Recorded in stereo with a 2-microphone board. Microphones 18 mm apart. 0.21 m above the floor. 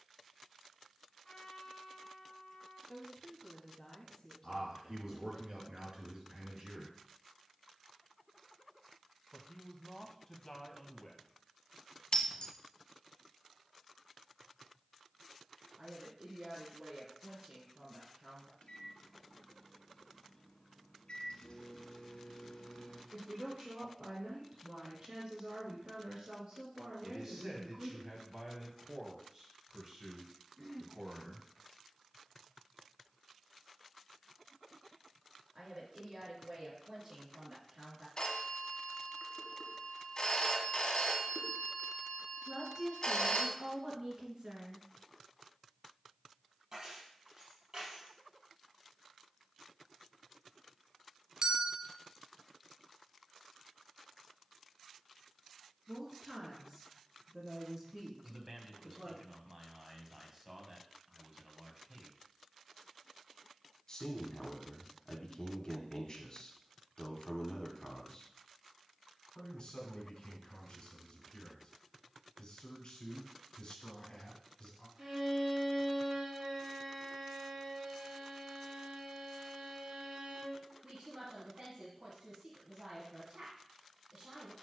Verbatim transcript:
Ah, he was working up now to his panegyric. But he was not to die unwed. I have an idiotic way of punching from the counter. If we don't show up by night, why, chances are we found ourselves so far away. It is said that you had violent quarrels, pursued the coroner. I have an idiotic way of flinching from the counter. Love, dear sir, is all what me concern. Both times that I was beat. When the bandage was taken off my eyes, I saw that I was in a large cave. Soon, however, I became again anxious, though from another cause. Harding suddenly became conscious of his appearance. His serge suit, his straw hat, his We too much on the defensive points to a secret desire for attack. The shine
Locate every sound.
1.2 s a trumpet: 55° left (ahead or behind), 1.3 m
2.9 s a woman speaking: 30° left (ahead or behind), 1.1 m
4.4 s a man speaking: 35° right (ahead or behind), 3 m
9.3 s a man speaking: 25° left (ahead or behind), 1.0 m
12.1 s breaking glass: 50° left (ahead or behind), 0.6 m
15.8 s a woman speaking: 60° right (ahead or behind), 4 m
18.6 s a microwave: 55° left (ahead or behind), 1.3 m
23.1 s a woman speaking: 60° right (ahead or behind), 2.5 m
27.0 s a man speaking: 25° right (ahead or behind), 1.4 m
30.6 s throat clearing: 35° right (ahead or behind), 3 m
35.5 s a woman speaking: 40° right (ahead or behind), 3.5 m
38.2 s a phone ringing: 45° left (ahead or behind), 1.1 m
42.5 s a woman speaking: 50° right (ahead or behind), 2.5 m
46.7 s keys jangling: 25° right (ahead or behind), 4 m
51.4 s a bell: 45° right (ahead or behind), 0.6 m
55.9 s a woman speaking: 30° right (ahead or behind), 1.9 m
58.2 s a man speaking: 25° right (ahead or behind), 1.2 m
63.9 s a man speaking: 40° left (ahead or behind), 1.3 m
69.3 s a man speaking: 45° left (ahead or behind), 2 m
75.0 s a violin: 55° right (ahead or behind), 3 m
80.8 s a woman speaking: 40° right (ahead or behind), 1.5 m